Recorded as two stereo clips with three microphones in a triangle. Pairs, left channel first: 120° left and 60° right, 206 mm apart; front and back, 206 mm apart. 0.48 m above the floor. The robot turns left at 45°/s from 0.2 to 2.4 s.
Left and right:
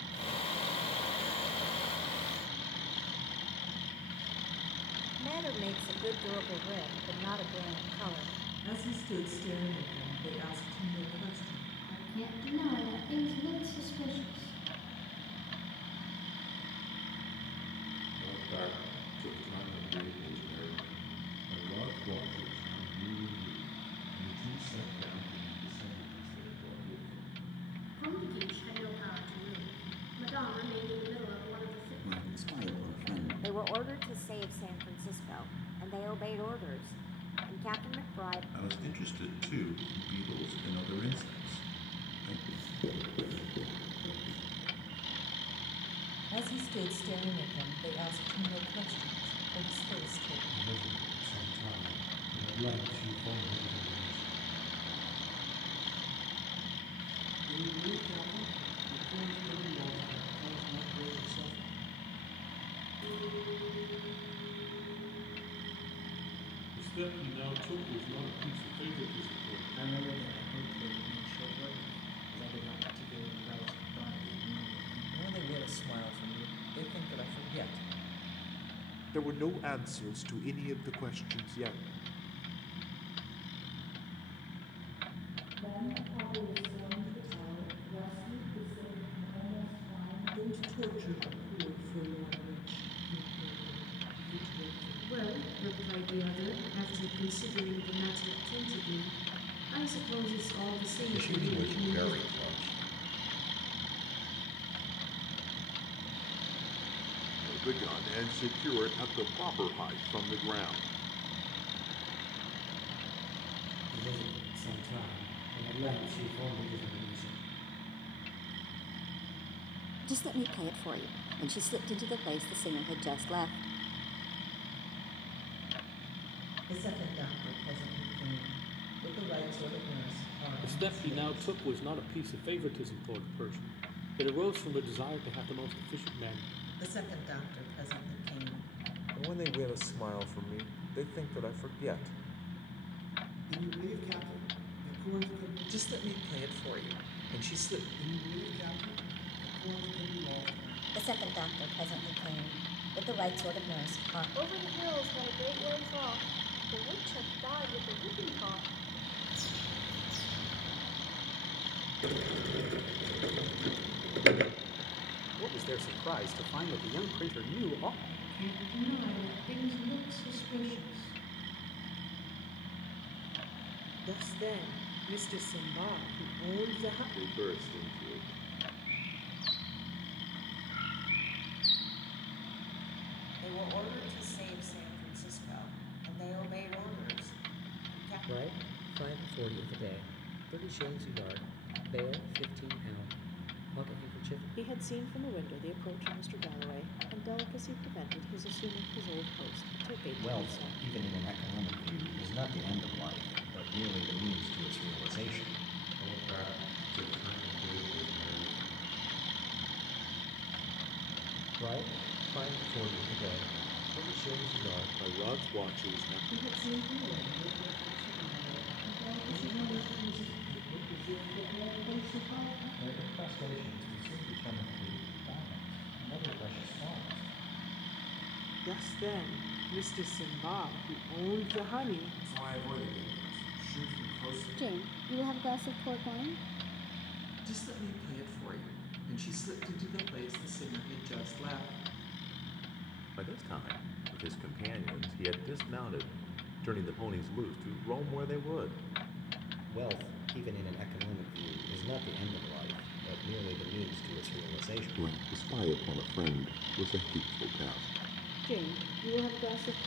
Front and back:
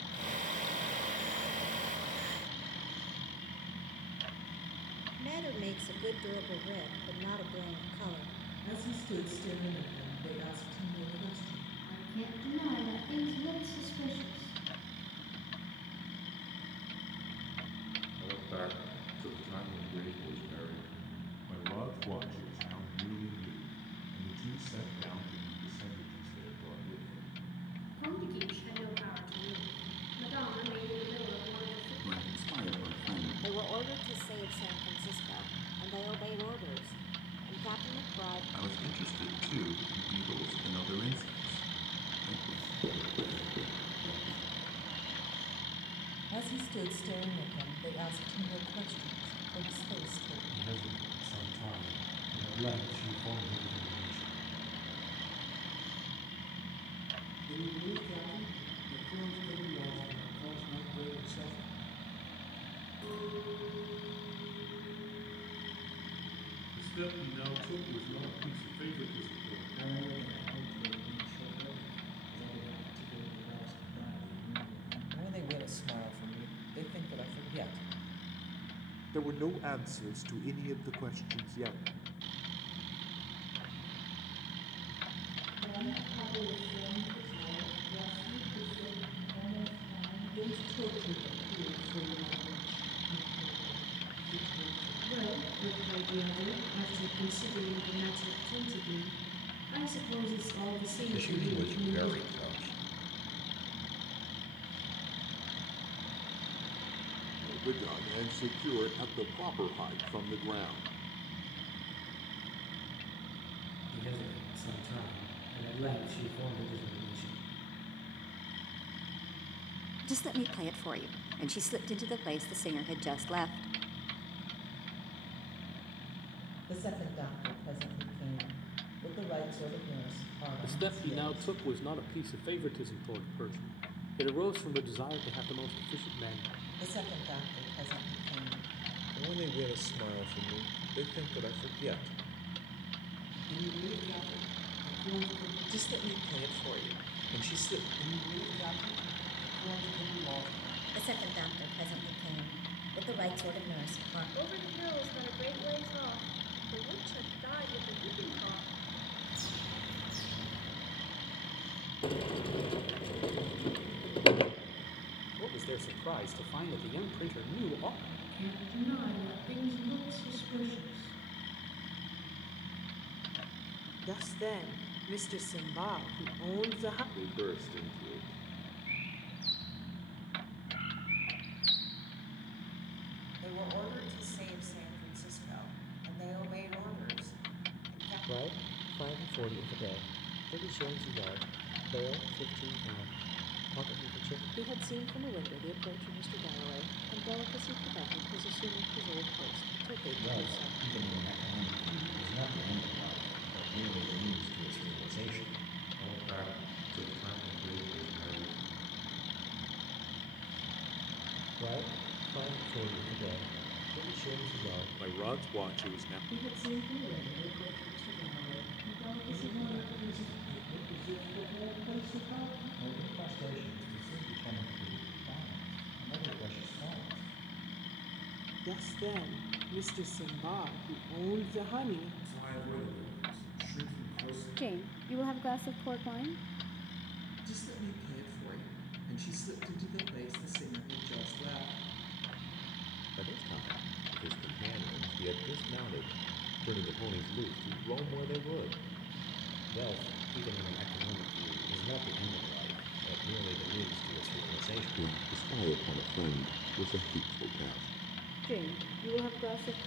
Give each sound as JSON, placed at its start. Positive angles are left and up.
{"t": 5.2, "sound": "a woman speaking", "azimuth_deg": -140, "distance_m": 2.0}
{"t": 8.6, "sound": "a woman speaking", "azimuth_deg": 45, "distance_m": 7.0}
{"t": 11.8, "sound": "a woman speaking", "azimuth_deg": 60, "distance_m": 5.5}
{"t": 18.2, "sound": "a man speaking", "azimuth_deg": 85, "distance_m": 6.5}
{"t": 21.5, "sound": "a man speaking", "azimuth_deg": -90, "distance_m": 3.5}
{"t": 28.0, "sound": "a woman speaking", "azimuth_deg": -40, "distance_m": 5.5}
{"t": 32.0, "sound": "a man speaking", "azimuth_deg": -100, "distance_m": 4.5}
{"t": 33.4, "sound": "a woman speaking", "azimuth_deg": 45, "distance_m": 0.9}
{"t": 38.5, "sound": "a man speaking", "azimuth_deg": 100, "distance_m": 3.5}
{"t": 42.5, "sound": "writing", "azimuth_deg": 125, "distance_m": 9.0}
{"t": 46.3, "sound": "a woman speaking", "azimuth_deg": 60, "distance_m": 2.5}
{"t": 50.5, "sound": "a man speaking", "azimuth_deg": -95, "distance_m": 3.5}
{"t": 57.5, "sound": "a man speaking", "azimuth_deg": -60, "distance_m": 7.0}
{"t": 63.0, "sound": "a clink", "azimuth_deg": 110, "distance_m": 8.5}
{"t": 66.8, "sound": "a man speaking", "azimuth_deg": 0, "distance_m": 6.0}
{"t": 69.8, "sound": "a man speaking", "azimuth_deg": 30, "distance_m": 5.5}
{"t": 75.1, "sound": "a man speaking", "azimuth_deg": 140, "distance_m": 2.0}
{"t": 79.1, "sound": "a man speaking", "azimuth_deg": -145, "distance_m": 1.2}
{"t": 85.6, "sound": "a woman speaking", "azimuth_deg": 10, "distance_m": 8.5}
{"t": 90.3, "sound": "a woman speaking", "azimuth_deg": -50, "distance_m": 7.5}
{"t": 95.0, "sound": "a woman speaking", "azimuth_deg": 135, "distance_m": 5.5}
{"t": 101.1, "sound": "a man speaking", "azimuth_deg": -30, "distance_m": 1.9}
{"t": 107.4, "sound": "a man speaking", "azimuth_deg": -160, "distance_m": 1.4}
{"t": 113.9, "sound": "a man speaking", "azimuth_deg": -20, "distance_m": 7.0}
{"t": 120.0, "sound": "a woman speaking", "azimuth_deg": -95, "distance_m": 0.9}
{"t": 126.7, "sound": "a woman speaking", "azimuth_deg": -60, "distance_m": 3.0}
{"t": 130.6, "sound": "a man speaking", "azimuth_deg": -40, "distance_m": 1.2}
{"t": 136.8, "sound": "a woman speaking", "azimuth_deg": 120, "distance_m": 2.5}
{"t": 139.2, "sound": "a man speaking", "azimuth_deg": -165, "distance_m": 1.4}
{"t": 143.5, "sound": "a man speaking", "azimuth_deg": -45, "distance_m": 4.5}
{"t": 145.7, "sound": "a woman speaking", "azimuth_deg": -40, "distance_m": 1.9}
{"t": 148.0, "sound": "a man speaking", "azimuth_deg": -75, "distance_m": 3.0}
{"t": 150.9, "sound": "a woman speaking", "azimuth_deg": -165, "distance_m": 2.5}
{"t": 154.3, "sound": "a woman speaking", "azimuth_deg": 0, "distance_m": 1.8}
{"t": 159.3, "sound": "a bird", "azimuth_deg": -45, "distance_m": 7.5}
{"t": 162.0, "sound": "a sliding door", "azimuth_deg": -65, "distance_m": 0.6}
{"t": 165.4, "sound": "a man speaking", "azimuth_deg": 50, "distance_m": 1.6}
{"t": 168.0, "sound": "a woman speaking", "azimuth_deg": 160, "distance_m": 5.0}
{"t": 174.1, "sound": "a woman speaking", "azimuth_deg": -90, "distance_m": 1.5}
{"t": 177.2, "sound": "a man speaking", "azimuth_deg": -120, "distance_m": 1.1}
{"t": 178.9, "sound": "a bird", "azimuth_deg": 55, "distance_m": 3.0}
{"t": 183.4, "sound": "a woman speaking", "azimuth_deg": 150, "distance_m": 3.5}
{"t": 188.3, "sound": "a man speaking", "azimuth_deg": -60, "distance_m": 1.3}
{"t": 194.6, "sound": "a woman speaking", "azimuth_deg": 130, "distance_m": 1.0}
{"t": 200.2, "sound": "a man speaking", "azimuth_deg": -150, "distance_m": 3.0}
{"t": 206.0, "sound": "a man speaking", "azimuth_deg": 105, "distance_m": 7.5}
{"t": 211.6, "sound": "a man speaking", "azimuth_deg": -130, "distance_m": 2.5}
{"t": 215.0, "sound": "a man speaking", "azimuth_deg": -90, "distance_m": 1.2}
{"t": 216.3, "sound": "a woman speaking", "azimuth_deg": -90, "distance_m": 4.0}
{"t": 219.3, "sound": "a man speaking", "azimuth_deg": 140, "distance_m": 4.0}
{"t": 222.8, "sound": "a man speaking", "azimuth_deg": 55, "distance_m": 3.5}
{"t": 228.7, "sound": "a woman speaking", "azimuth_deg": -140, "distance_m": 1.2}
{"t": 232.2, "sound": "a man speaking", "azimuth_deg": 20, "distance_m": 4.5}
{"t": 234.6, "sound": "a woman speaking", "azimuth_deg": -70, "distance_m": 0.7}
{"t": 237.4, "sound": "a woman speaking", "azimuth_deg": 35, "distance_m": 4.5}
{"t": 243.2, "sound": "a man speaking", "azimuth_deg": 30, "distance_m": 1.4}
{"t": 249.7, "sound": "a man speaking", "azimuth_deg": -15, "distance_m": 2.0}
{"t": 255.0, "sound": "a man speaking", "azimuth_deg": -5, "distance_m": 0.9}
{"t": 258.4, "sound": "a woman speaking", "azimuth_deg": 80, "distance_m": 1.2}